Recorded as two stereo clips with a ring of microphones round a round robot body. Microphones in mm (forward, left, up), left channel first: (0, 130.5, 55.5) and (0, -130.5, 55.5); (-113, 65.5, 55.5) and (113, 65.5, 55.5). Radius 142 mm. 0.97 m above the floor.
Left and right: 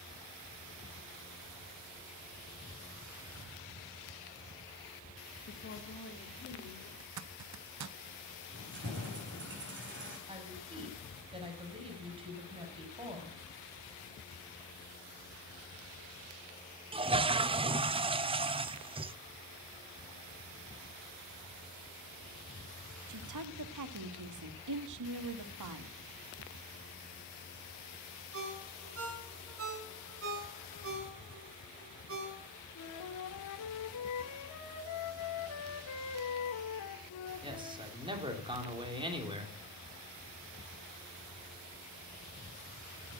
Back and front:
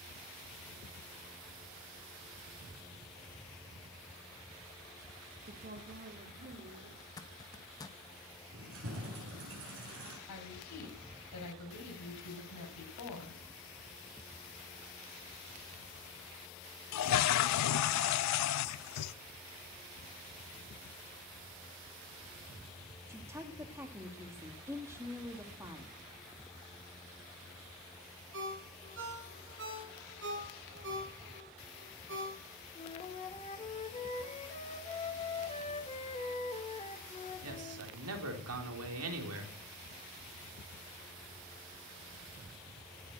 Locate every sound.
5.5 s a woman speaking: 45° left, 1.5 m; by 6.9 s 35° left, 3.5 m
7.0 s a zipper: 105° right, 0.8 m
8.5 s keys jangling: 45° right, 8 m
10.3 s a woman speaking: 160° right, 5 m
16.9 s a toilet flushing: 160° right, 0.5 m
23.1 s a woman speaking: 80° right, 1.5 m
28.3 s a ringtone: 50° right, 6.5 m
32.8 s a flute: 115° left, 2.5 m
37.4 s a man speaking: 20° right, 3.5 m